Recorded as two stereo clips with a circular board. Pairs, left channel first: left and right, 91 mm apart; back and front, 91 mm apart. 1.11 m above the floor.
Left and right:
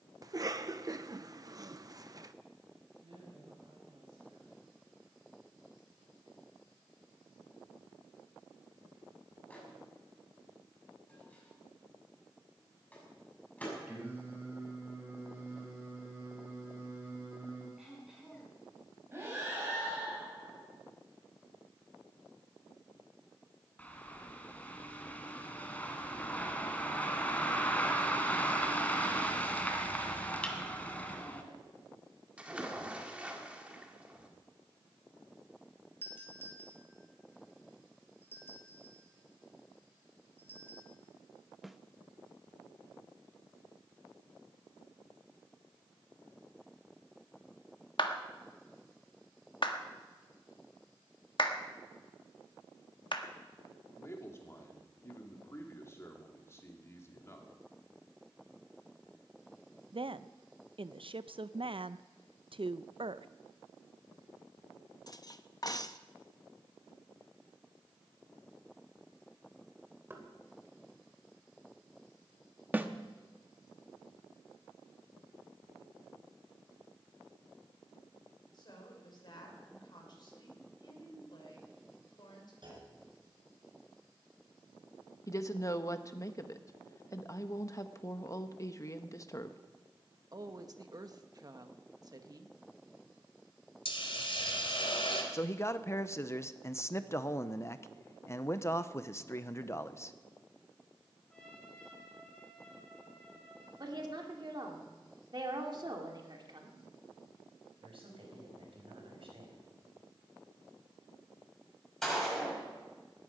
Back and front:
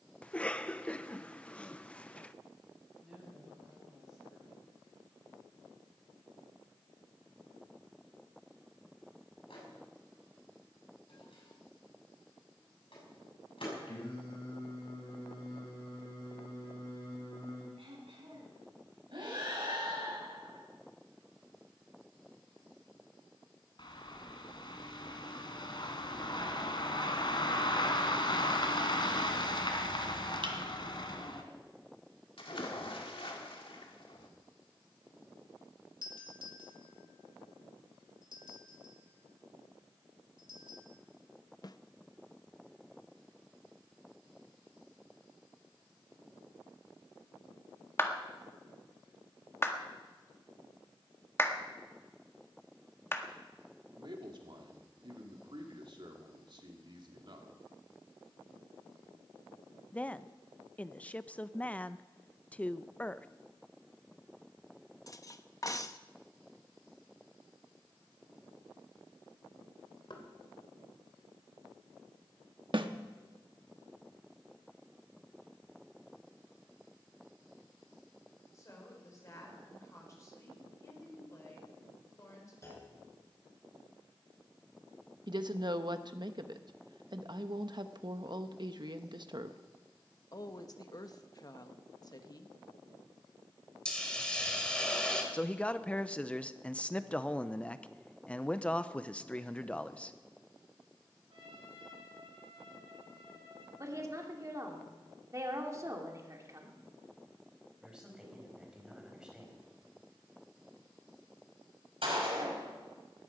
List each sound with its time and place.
0.2 s a cough: 110° right, 0.6 m
3.0 s a woman speaking: 80° right, 8.5 m
9.5 s a microwave: 165° left, 6 m
13.9 s singing: 155° right, 5 m
17.8 s throat clearing: 5° right, 7 m
19.1 s breathing: 30° right, 6 m
23.8 s a bird: 160° left, 1.9 m
30.4 s a thud: 15° left, 2 m
32.4 s a splash: 165° right, 1.9 m
36.0 s a doorbell: 25° left, 3 m
41.6 s a snare drum: 175° right, 0.5 m
48.0 s a clap: 120° left, 1.5 m
53.9 s a man speaking: 30° left, 2.5 m
59.9 s a woman speaking: 105° right, 0.5 m
65.1 s cutlery clinking: 135° left, 0.6 m
70.1 s knocking: 155° right, 2.5 m
72.7 s a snare drum: 20° right, 1.0 m
78.5 s a woman speaking: 125° left, 5 m
82.6 s a clunk: 120° right, 5.5 m
85.3 s a woman speaking: 35° left, 1.0 m
90.3 s a woman speaking: 135° right, 1.1 m
93.8 s a hiss: 100° left, 2.5 m
95.3 s a man speaking: 115° left, 0.7 m
101.3 s a trumpet: 15° left, 9.5 m
103.8 s a woman speaking: 55° right, 2.5 m
107.8 s a man speaking: 80° right, 5.5 m
112.0 s a gunshot: 5° left, 7 m